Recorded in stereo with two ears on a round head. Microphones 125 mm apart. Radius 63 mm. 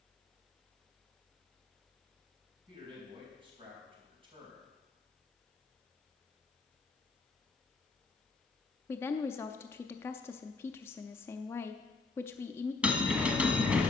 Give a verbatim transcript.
Peter didn't wait for Scrapper to return. We then resolved to treat Augustus and Peterson the same way, which we immediately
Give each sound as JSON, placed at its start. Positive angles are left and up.
{"t": 2.7, "sound": "a man speaking", "side_deg": -40, "distance_m": 3.5}
{"t": 8.9, "sound": "a woman speaking", "side_deg": 15, "distance_m": 0.6}
{"t": 12.8, "sound": "a bell", "side_deg": -10, "distance_m": 1.0}